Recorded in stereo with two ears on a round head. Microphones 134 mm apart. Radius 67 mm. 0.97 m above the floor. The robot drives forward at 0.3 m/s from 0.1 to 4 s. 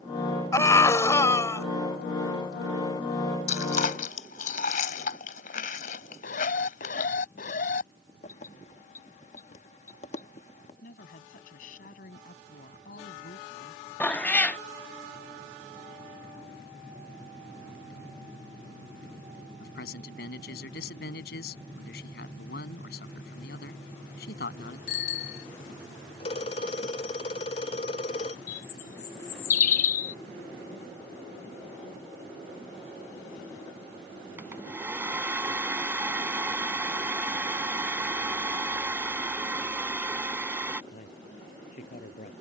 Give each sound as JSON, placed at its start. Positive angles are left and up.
{"t": 0.5, "sound": "a scream", "side_deg": 20}
{"t": 3.5, "sound": "chewing", "side_deg": 55}
{"t": 6.2, "sound": "an alarm", "side_deg": 60}
{"t": 8.2, "sound": "keys jangling", "side_deg": 45}
{"t": 10.8, "sound": "a woman speaking", "side_deg": 60}
{"t": 14.0, "sound": "a cat meowing", "side_deg": 10}
{"t": 19.6, "sound": "a man speaking", "side_deg": 75}
{"t": 24.9, "sound": "a bicycle bell", "side_deg": 65}
{"t": 26.2, "sound": "a phone ringing", "side_deg": 40}
{"t": 28.5, "sound": "a bird", "side_deg": 55}
{"t": 34.4, "sound": "a hair dryer", "side_deg": -15}
{"t": 40.9, "sound": "a man speaking", "side_deg": 55}